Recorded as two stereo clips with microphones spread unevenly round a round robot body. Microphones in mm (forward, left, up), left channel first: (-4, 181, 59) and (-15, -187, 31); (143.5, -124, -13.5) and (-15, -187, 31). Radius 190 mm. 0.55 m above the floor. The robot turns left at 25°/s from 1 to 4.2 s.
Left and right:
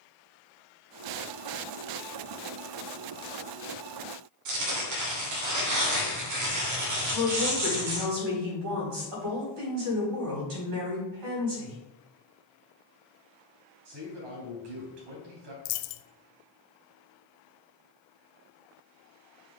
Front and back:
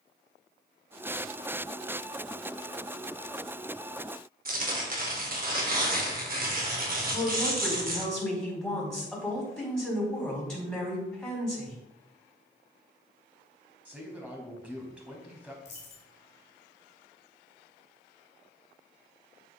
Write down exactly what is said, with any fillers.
Lord Lumberton tells me he wants, of all things in the world, to marry Pansy. Say that I will give twenty thousand.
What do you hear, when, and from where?
4.5 s tearing paper: 120° right, 2.5 m
7.1 s a woman speaking: 60° right, 5 m
13.8 s a man speaking: 75° right, 3.5 m
15.7 s a dropped coin: 80° left, 0.7 m